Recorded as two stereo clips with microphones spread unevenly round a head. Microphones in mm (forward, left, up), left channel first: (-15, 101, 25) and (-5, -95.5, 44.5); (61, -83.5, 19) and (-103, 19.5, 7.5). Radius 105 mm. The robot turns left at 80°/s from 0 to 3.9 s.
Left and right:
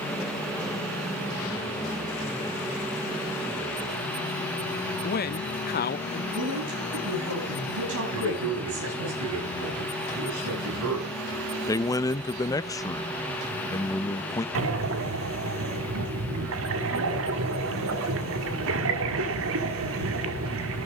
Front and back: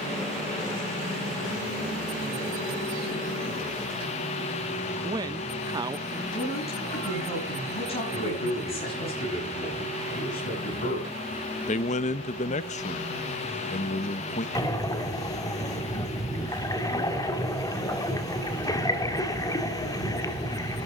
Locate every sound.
5.0 s a man speaking: 85° left, 0.6 m
6.3 s a woman speaking: 90° right, 8.5 m
8.1 s a man speaking: 80° right, 6.5 m
11.7 s a man speaking: 25° left, 0.6 m
14.6 s breathing: 105° right, 2.0 m